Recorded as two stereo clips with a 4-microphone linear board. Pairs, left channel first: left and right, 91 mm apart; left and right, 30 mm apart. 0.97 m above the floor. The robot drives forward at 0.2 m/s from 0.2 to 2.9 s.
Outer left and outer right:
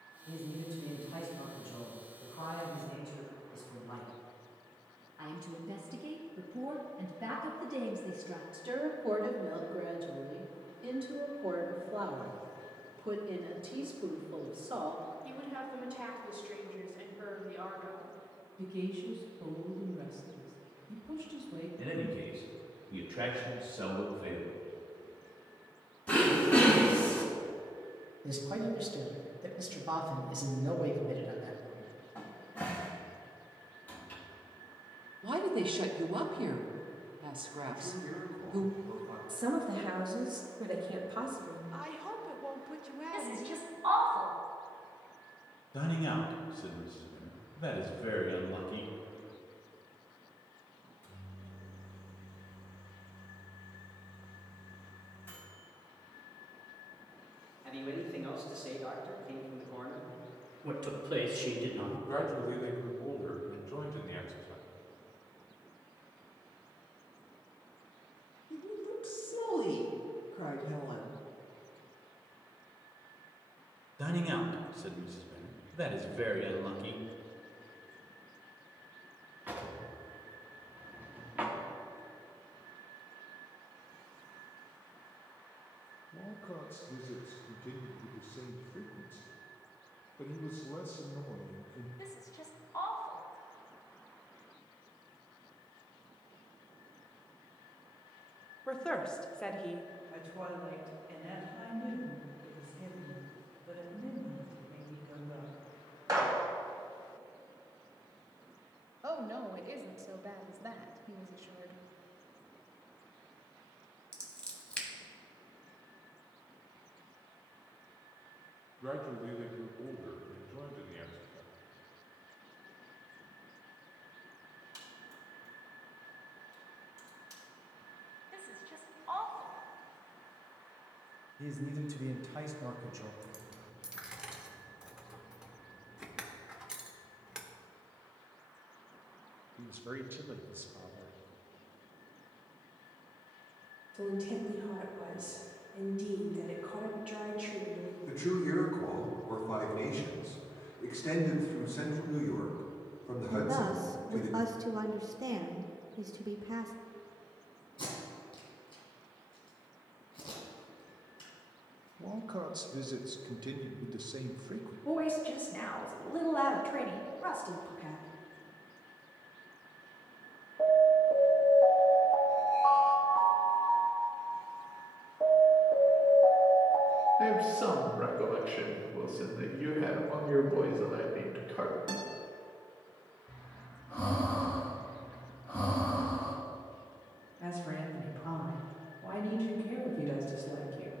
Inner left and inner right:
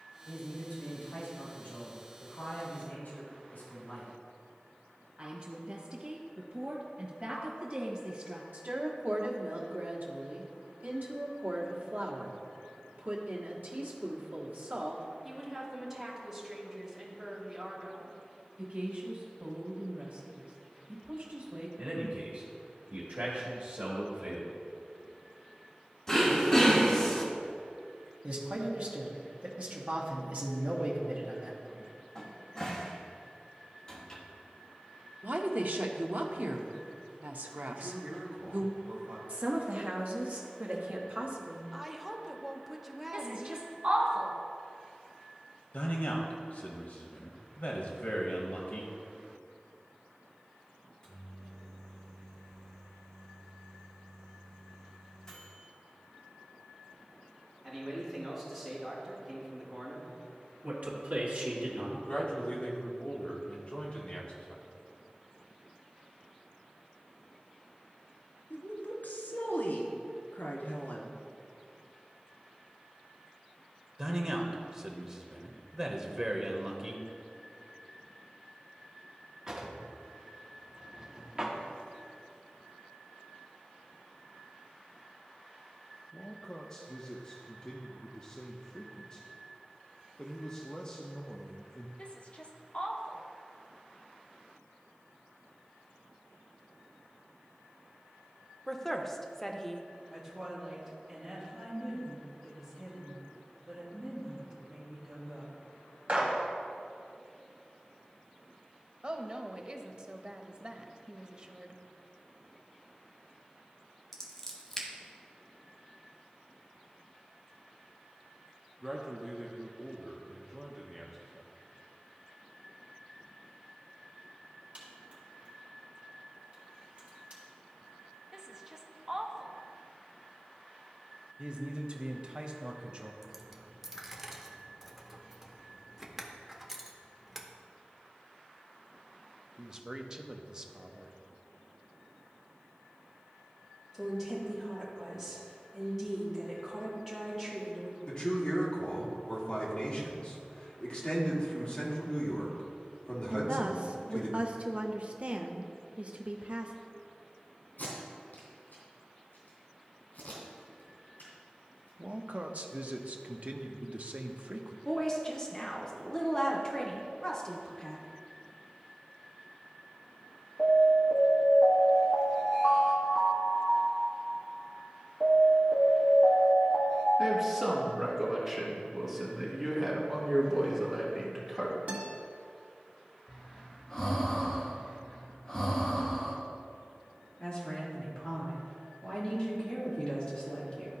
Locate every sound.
0.2 s a man speaking: 75° left (ahead or behind), 2 m; by 4.1 s 70° left (ahead or behind), 2 m
5.2 s a woman speaking: 40° right (ahead or behind), 1.2 m
8.5 s a woman speaking: 75° right (ahead or behind), 1.5 m
15.2 s a woman speaking: 15° right (ahead or behind), 2.0 m
18.6 s a woman speaking: 50° right (ahead or behind), 1.5 m
21.8 s a man speaking: 65° right (ahead or behind), 2.0 m
26.1 s throat clearing: 15° left (ahead or behind), 1.1 m
28.2 s a man speaking: 55° right (ahead or behind), 1.4 m
32.1 s a cupboard door: 20° left (ahead or behind), 1.1 m
35.2 s a woman speaking: 70° right (ahead or behind), 0.7 m
37.6 s a man speaking: 70° right (ahead or behind), 2.0 m
39.3 s a woman speaking: 55° right (ahead or behind), 1.0 m
41.7 s a woman speaking: 10° right (ahead or behind), 0.7 m
43.1 s a woman speaking: 65° right (ahead or behind), 2 m
45.7 s a man speaking: 60° left (ahead or behind), 0.9 m
50.8 s a microwave: 20° left (ahead or behind), 2.5 m
57.6 s a man speaking: 10° right (ahead or behind), 2.5 m
60.6 s a man speaking: 50° right (ahead or behind), 1.7 m
62.1 s a man speaking: 35° left (ahead or behind), 1.5 m
68.5 s a woman speaking: 80° left, 1.5 m
74.0 s a man speaking: 30° right (ahead or behind), 0.7 m
79.5 s a drawer: 20° right (ahead or behind), 1.0 m
86.1 s a man speaking: 25° left (ahead or behind), 0.5 m
92.0 s a woman speaking: 40° left (ahead or behind), 1.0 m
98.7 s a woman speaking: 10° left (ahead or behind), 0.5 m
100.1 s a woman speaking: 15° right (ahead or behind), 2 m
106.1 s a gunshot: 45° right (ahead or behind), 1.6 m
109.0 s a woman speaking: 35° right (ahead or behind), 0.6 m
114.1 s scissors: 10° left (ahead or behind), 1.2 m
118.8 s a man speaking: 5° right (ahead or behind), 0.7 m
124.7 s a crack: 40° right (ahead or behind), 2.5 m
128.3 s a woman speaking: 15° right (ahead or behind), 0.7 m
131.4 s a man speaking: 35° right (ahead or behind), 0.7 m
133.2 s a dropped coin: 10° right (ahead or behind), 0.7 m
139.6 s a man speaking: 25° right (ahead or behind), 0.7 m
143.9 s a woman speaking: 10° right (ahead or behind), 2.5 m
148.1 s a man speaking: 30° left (ahead or behind), 1.8 m
153.3 s a woman speaking: 40° right (ahead or behind), 0.5 m
157.8 s tape being pulled: 70° left (ahead or behind), 2.5 m
162.0 s a man speaking: 55° right (ahead or behind), 0.6 m
164.8 s a woman speaking: 20° left (ahead or behind), 0.7 m
170.6 s an alarm: 5° left (ahead or behind), 2.5 m
177.2 s a man speaking: 15° right (ahead or behind), 1.5 m
181.9 s a guitar: 55° right (ahead or behind), 1.7 m
183.3 s breathing: 20° left (ahead or behind), 1.9 m
187.4 s a woman speaking: 25° left (ahead or behind), 2.5 m